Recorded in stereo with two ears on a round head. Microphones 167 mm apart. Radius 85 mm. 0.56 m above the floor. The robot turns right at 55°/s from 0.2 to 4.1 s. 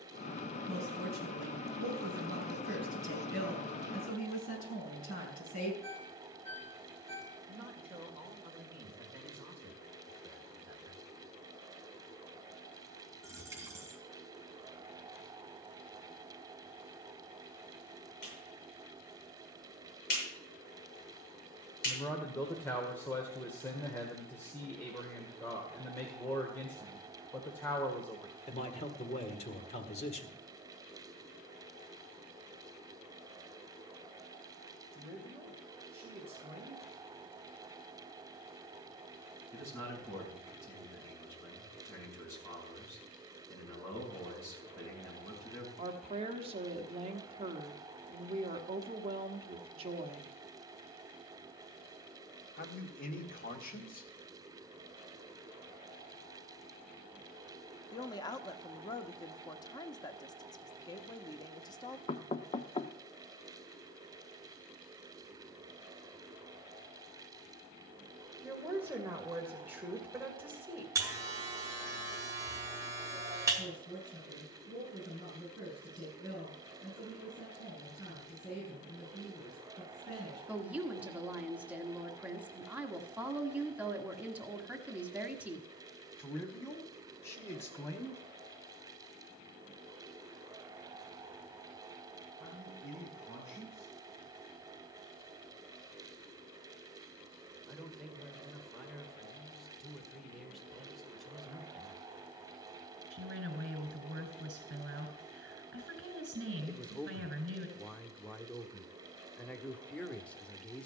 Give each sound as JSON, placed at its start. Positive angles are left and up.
{"t": 0.7, "sound": "a woman speaking", "azimuth_deg": -145, "distance_m": 5.5}
{"t": 5.8, "sound": "a ringtone", "side_deg": 15, "distance_m": 5.0}
{"t": 7.5, "sound": "a man speaking", "side_deg": -10, "distance_m": 2.5}
{"t": 13.2, "sound": "a dropped coin", "side_deg": -15, "distance_m": 2.0}
{"t": 18.2, "sound": "a clap", "side_deg": 50, "distance_m": 7.0}
{"t": 21.9, "sound": "a man speaking", "side_deg": 10, "distance_m": 1.4}
{"t": 28.5, "sound": "a man speaking", "side_deg": 35, "distance_m": 1.8}
{"t": 34.9, "sound": "a man speaking", "side_deg": -15, "distance_m": 3.0}
{"t": 39.5, "sound": "a man speaking", "side_deg": 15, "distance_m": 5.5}
{"t": 45.8, "sound": "a woman speaking", "side_deg": -30, "distance_m": 1.3}
{"t": 52.6, "sound": "a man speaking", "side_deg": 50, "distance_m": 1.9}
{"t": 57.9, "sound": "a woman speaking", "side_deg": 20, "distance_m": 0.8}
{"t": 62.1, "sound": "knocking", "side_deg": 30, "distance_m": 0.6}
{"t": 68.4, "sound": "a woman speaking", "side_deg": -10, "distance_m": 2.0}
{"t": 71.0, "sound": "a buzzer", "side_deg": -15, "distance_m": 2.0}
{"t": 73.6, "sound": "a woman speaking", "side_deg": 50, "distance_m": 8.0}
{"t": 80.5, "sound": "a woman speaking", "side_deg": -10, "distance_m": 1.4}
{"t": 86.2, "sound": "a man speaking", "side_deg": 15, "distance_m": 1.5}
{"t": 92.4, "sound": "a man speaking", "side_deg": 15, "distance_m": 5.5}
{"t": 97.7, "sound": "a man speaking", "side_deg": 0, "distance_m": 1.8}
{"t": 103.1, "sound": "a woman speaking", "side_deg": -60, "distance_m": 3.5}
{"t": 106.7, "sound": "a man speaking", "side_deg": 5, "distance_m": 0.9}